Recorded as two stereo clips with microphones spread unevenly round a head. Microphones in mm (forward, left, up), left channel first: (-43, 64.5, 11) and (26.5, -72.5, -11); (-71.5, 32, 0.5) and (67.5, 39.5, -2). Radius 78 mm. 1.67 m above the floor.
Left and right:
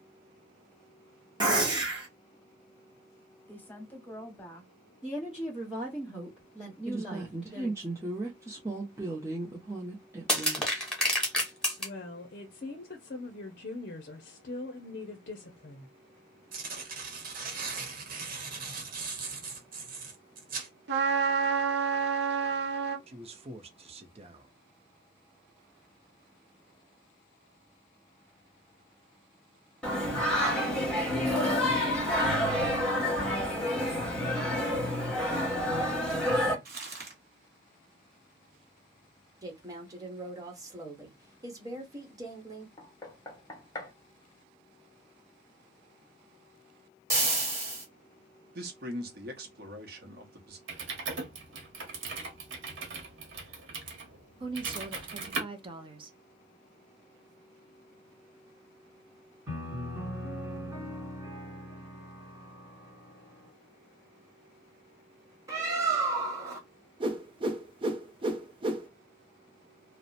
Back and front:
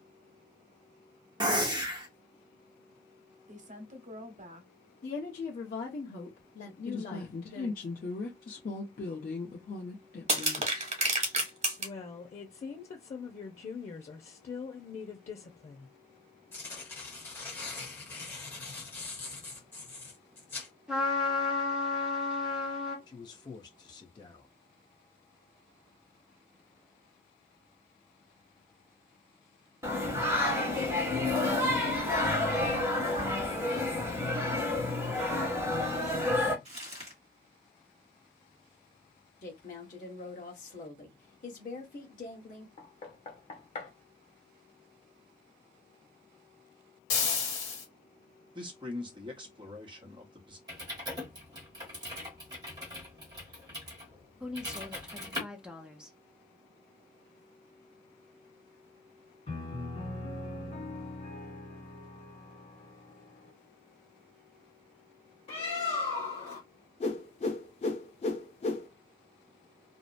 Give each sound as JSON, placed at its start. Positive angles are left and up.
{"t": 1.4, "sound": "a gunshot", "azimuth_deg": -15, "distance_m": 1.1}
{"t": 3.5, "sound": "a woman speaking", "azimuth_deg": 40, "distance_m": 0.8}
{"t": 5.0, "sound": "a woman speaking", "azimuth_deg": -150, "distance_m": 0.9}
{"t": 6.8, "sound": "a woman speaking", "azimuth_deg": -135, "distance_m": 0.6}
{"t": 10.3, "sound": "crushing", "azimuth_deg": 35, "distance_m": 1.1}
{"t": 11.8, "sound": "a woman speaking", "azimuth_deg": 140, "distance_m": 0.6}
{"t": 16.5, "sound": "tearing paper", "azimuth_deg": -100, "distance_m": 1.0}
{"t": 20.9, "sound": "a trumpet", "azimuth_deg": -80, "distance_m": 0.7}
{"t": 23.1, "sound": "a man speaking", "azimuth_deg": -115, "distance_m": 0.6}
{"t": 29.8, "sound": "singing", "azimuth_deg": 50, "distance_m": 1.1}
{"t": 36.6, "sound": "crumpling", "azimuth_deg": -40, "distance_m": 1.6}
{"t": 39.4, "sound": "a woman speaking", "azimuth_deg": -130, "distance_m": 1.1}
{"t": 42.8, "sound": "knocking", "azimuth_deg": 165, "distance_m": 0.8}
{"t": 47.1, "sound": "frying", "azimuth_deg": -140, "distance_m": 1.7}
{"t": 48.5, "sound": "a man speaking", "azimuth_deg": -50, "distance_m": 0.9}
{"t": 50.7, "sound": "typing on a keyboard", "azimuth_deg": -65, "distance_m": 1.0}
{"t": 54.4, "sound": "a woman speaking", "azimuth_deg": -75, "distance_m": 0.5}
{"t": 59.5, "sound": "a piano", "azimuth_deg": -140, "distance_m": 2.0}
{"t": 65.5, "sound": "a bird", "azimuth_deg": -135, "distance_m": 1.3}
{"t": 67.0, "sound": "a whoosh", "azimuth_deg": -125, "distance_m": 0.6}